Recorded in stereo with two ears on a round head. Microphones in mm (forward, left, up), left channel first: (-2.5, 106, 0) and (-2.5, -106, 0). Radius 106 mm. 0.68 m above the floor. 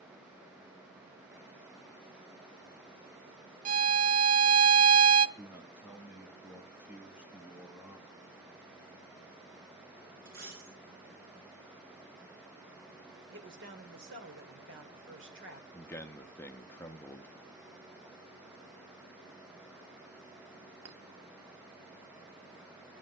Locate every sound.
3.6 s a violin: 35° right (ahead or behind), 0.6 m
5.4 s a man speaking: 5° right (ahead or behind), 0.9 m
10.2 s a dropped coin: 40° right (ahead or behind), 3.5 m
13.3 s a man speaking: 55° right (ahead or behind), 3 m
15.7 s a man speaking: 10° left (ahead or behind), 0.5 m
20.9 s a clink: 65° right (ahead or behind), 1.2 m